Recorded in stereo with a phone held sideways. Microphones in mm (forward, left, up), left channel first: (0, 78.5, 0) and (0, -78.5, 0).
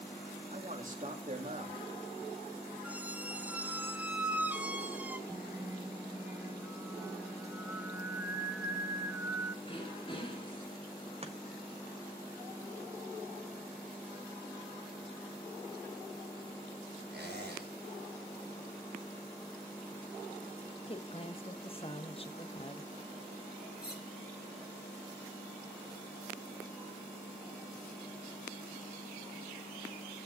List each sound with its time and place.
0.5 s a man speaking: 50° right (ahead or behind), 2.5 m
2.8 s a squeak: 10° right (ahead or behind), 1.8 m
5.3 s singing: 10° right (ahead or behind), 3 m
9.7 s throat clearing: 30° left (ahead or behind), 3.5 m
11.2 s chopping: 40° right (ahead or behind), 1.5 m
17.1 s a squeak: 85° right, 7 m
20.9 s a woman speaking: 35° left (ahead or behind), 1.1 m
23.8 s cutlery clinking: 70° left (ahead or behind), 2.0 m